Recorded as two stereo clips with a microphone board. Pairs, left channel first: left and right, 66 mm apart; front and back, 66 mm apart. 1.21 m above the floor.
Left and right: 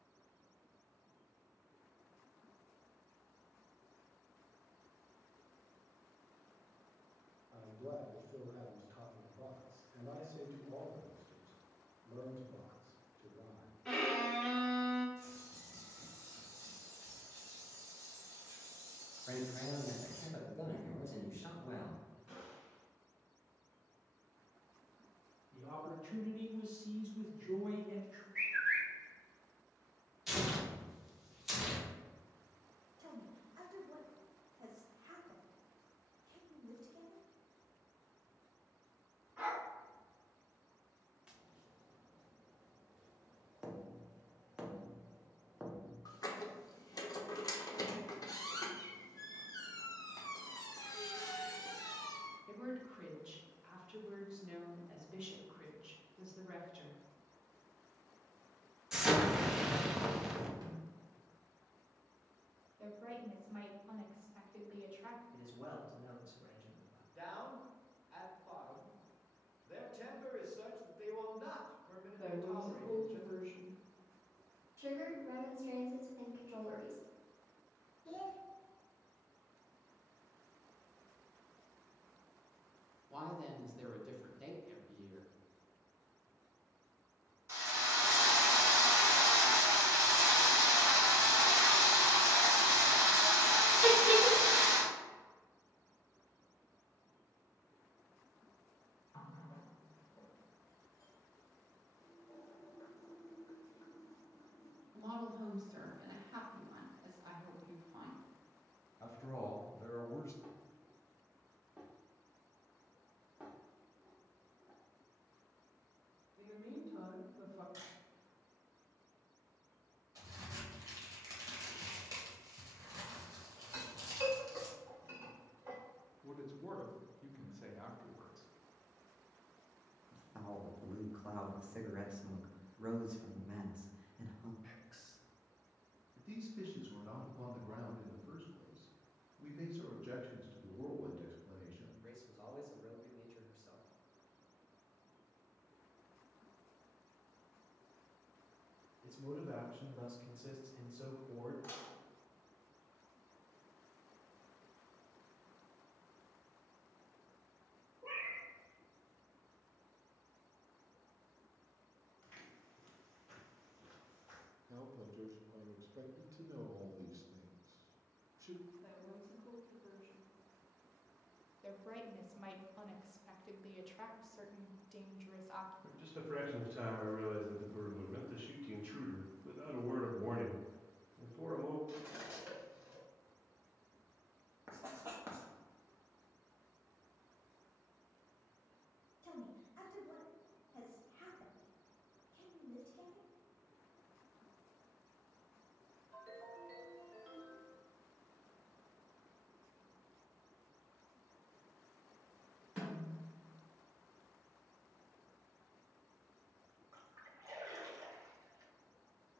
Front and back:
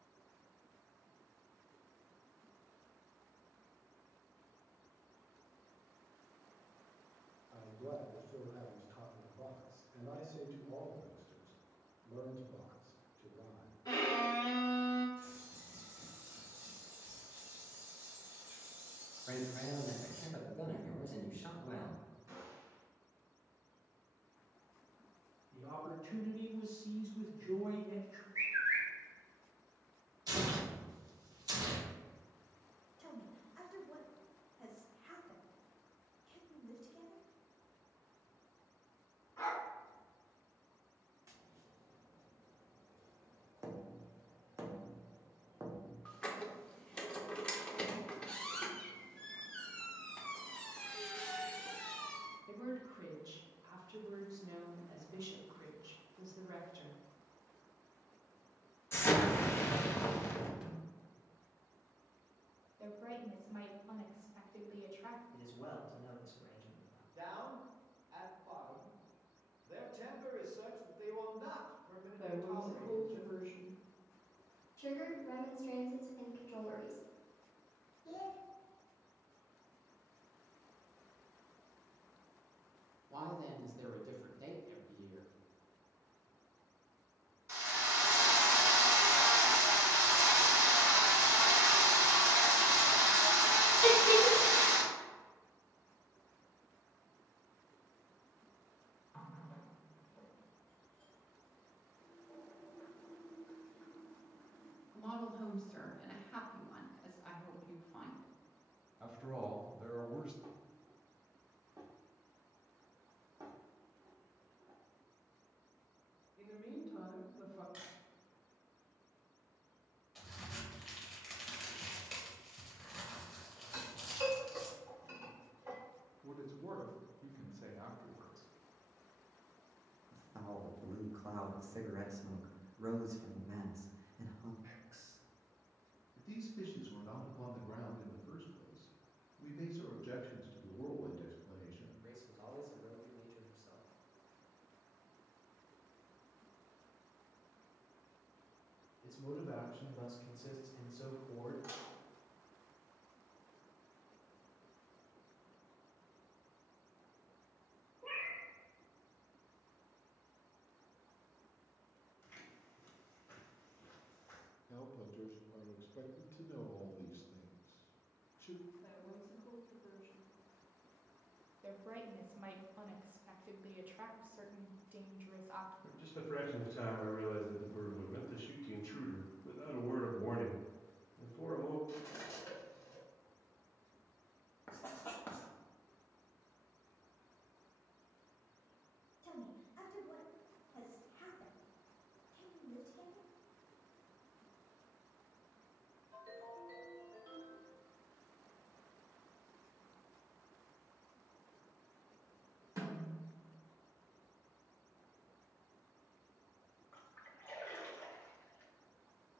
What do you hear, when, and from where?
7.5 s a man speaking: 140° right, 1.2 m
13.8 s a violin: 5° left, 0.7 m
15.2 s a bird: 125° right, 1.7 m
19.3 s a man speaking: 45° left, 1.1 m
22.3 s a gunshot: 165° right, 2.0 m
25.5 s a man speaking: 160° right, 1.8 m
28.4 s a bird: 165° right, 1.0 m
30.3 s tearing paper: 175° right, 0.9 m
33.0 s a woman speaking: 95° right, 1.0 m
39.4 s a dog barking: 20° right, 1.4 m
41.3 s tapping: 165° right, 0.6 m
46.0 s a squeak: 70° left, 0.5 m
52.5 s a woman speaking: 165° right, 1.1 m
58.9 s an explosion: 15° right, 0.6 m
60.6 s a snare drum: 100° right, 0.9 m
62.8 s a woman speaking: 160° right, 1.5 m
65.3 s a man speaking: 25° right, 1.1 m
67.2 s a man speaking: 175° right, 1.3 m
72.2 s a woman speaking: 165° left, 0.7 m
74.8 s a woman speaking: 35° right, 1.4 m
78.0 s a child speaking: 15° left, 0.8 m
83.1 s a woman speaking: 170° right, 0.8 m
87.5 s a drill: 135° right, 1.4 m
93.8 s a giggle: 20° right, 1.6 m
99.1 s a running tap: 65° left, 0.7 m
104.9 s a woman speaking: 80° right, 1.0 m
109.0 s a man speaking: 105° left, 0.7 m
110.4 s dishes clattering: 165° right, 0.8 m
116.4 s a woman speaking: 110° right, 1.0 m
117.7 s a camera shutter: 115° right, 1.4 m
120.2 s a crack: 85° right, 1.1 m
123.7 s a clink: 145° right, 2.0 m
126.2 s a man speaking: 175° right, 0.7 m
130.1 s a man speaking: 160° right, 0.7 m
134.6 s whispering: straight behind, 0.8 m
136.2 s a man speaking: 25° right, 0.8 m
142.0 s a man speaking: straight behind, 1.9 m
149.0 s a man speaking: 20° right, 1.4 m
151.6 s dishes clattering: 140° left, 0.6 m
158.0 s a cat meowing: 80° right, 1.1 m
162.2 s footsteps: 35° left, 1.6 m; by 164.5 s 35° right, 1.6 m
164.7 s a man speaking: 50° right, 0.6 m
168.8 s a woman speaking: 35° left, 0.6 m
171.6 s a woman speaking: 170° left, 0.5 m
175.8 s a man speaking: 25° right, 0.7 m
181.9 s cutlery clinking: 30° right, 1.5 m
184.7 s writing: 50° right, 0.7 m
189.2 s a woman speaking: 25° left, 1.4 m
196.1 s a ringtone: 160° right, 1.8 m
202.8 s a snare drum: 160° right, 2.0 m
206.9 s a splash: 55° right, 0.7 m